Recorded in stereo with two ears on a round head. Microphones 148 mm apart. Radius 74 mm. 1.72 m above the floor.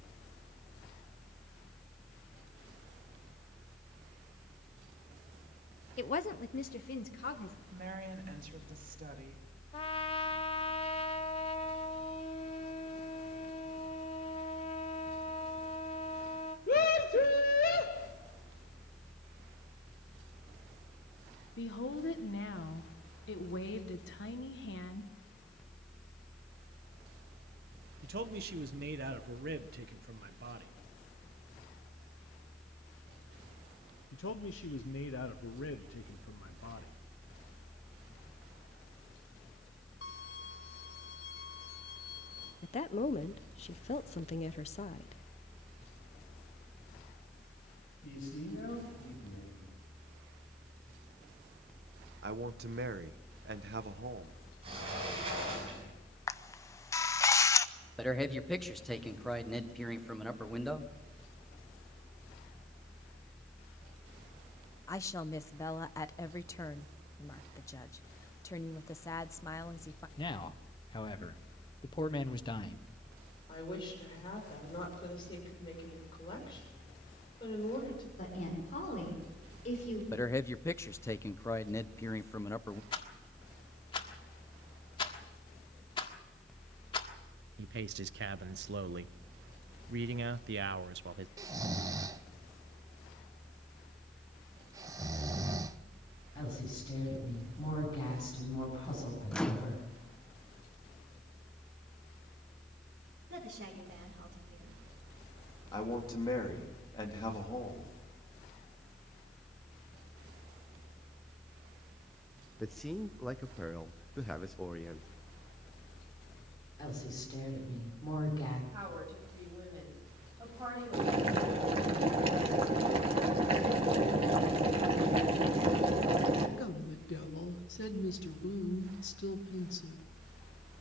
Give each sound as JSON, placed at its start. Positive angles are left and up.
{"t": 6.0, "sound": "a woman speaking", "side_deg": 40, "distance_m": 0.6}
{"t": 7.7, "sound": "a woman speaking", "side_deg": -55, "distance_m": 3.0}
{"t": 9.7, "sound": "a trumpet", "side_deg": 35, "distance_m": 1.0}
{"t": 16.7, "sound": "a scream", "side_deg": 55, "distance_m": 0.8}
{"t": 21.6, "sound": "a woman speaking", "side_deg": 75, "distance_m": 1.4}
{"t": 28.0, "sound": "a man speaking", "side_deg": -60, "distance_m": 1.1}
{"t": 34.1, "sound": "a man speaking", "side_deg": 85, "distance_m": 0.9}
{"t": 40.0, "sound": "a violin", "side_deg": 80, "distance_m": 5.0}
{"t": 42.6, "sound": "a woman speaking", "side_deg": 40, "distance_m": 0.6}
{"t": 48.0, "sound": "a man speaking", "side_deg": 50, "distance_m": 7.5}
{"t": 52.2, "sound": "a man speaking", "side_deg": -65, "distance_m": 1.0}
{"t": 54.6, "sound": "a sliding door", "side_deg": -35, "distance_m": 9.0}
{"t": 56.3, "sound": "a camera shutter", "side_deg": 20, "distance_m": 0.6}
{"t": 58.0, "sound": "a man speaking", "side_deg": 0, "distance_m": 1.6}
{"t": 64.9, "sound": "a woman speaking", "side_deg": 20, "distance_m": 0.6}
{"t": 70.2, "sound": "a man speaking", "side_deg": 25, "distance_m": 1.0}
{"t": 73.5, "sound": "a woman speaking", "side_deg": 30, "distance_m": 7.0}
{"t": 78.2, "sound": "a woman speaking", "side_deg": 45, "distance_m": 6.5}
{"t": 80.1, "sound": "a man speaking", "side_deg": 15, "distance_m": 0.6}
{"t": 82.9, "sound": "a rattle", "side_deg": 30, "distance_m": 1.6}
{"t": 87.6, "sound": "a man speaking", "side_deg": -70, "distance_m": 0.7}
{"t": 91.4, "sound": "snoring", "side_deg": -20, "distance_m": 0.6}
{"t": 96.3, "sound": "a woman speaking", "side_deg": 25, "distance_m": 9.5}
{"t": 99.3, "sound": "a microwave", "side_deg": 5, "distance_m": 0.7}
{"t": 103.3, "sound": "a woman speaking", "side_deg": -85, "distance_m": 4.5}
{"t": 105.7, "sound": "a man speaking", "side_deg": 25, "distance_m": 3.0}
{"t": 112.6, "sound": "a man speaking", "side_deg": 0, "distance_m": 0.6}
{"t": 116.8, "sound": "a woman speaking", "side_deg": 25, "distance_m": 6.5}
{"t": 118.7, "sound": "a woman speaking", "side_deg": -20, "distance_m": 9.0}
{"t": 120.9, "sound": "boiling", "side_deg": -35, "distance_m": 1.9}
{"t": 126.6, "sound": "a woman speaking", "side_deg": 75, "distance_m": 2.0}